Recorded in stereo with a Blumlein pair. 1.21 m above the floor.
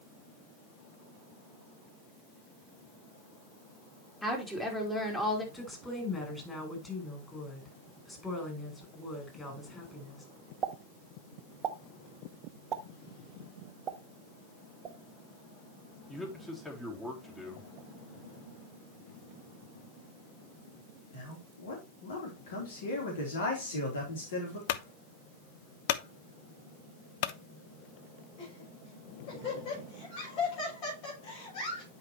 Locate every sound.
4.2 s a woman speaking: 5° left, 3.5 m
5.5 s a woman speaking: 10° left, 5.5 m
10.6 s a pop: 30° right, 1.2 m
16.1 s a man speaking: 5° left, 3 m
21.1 s a man speaking: 60° left, 3.5 m
24.7 s a clunk: 50° left, 0.6 m
28.4 s laughter: 40° left, 6.5 m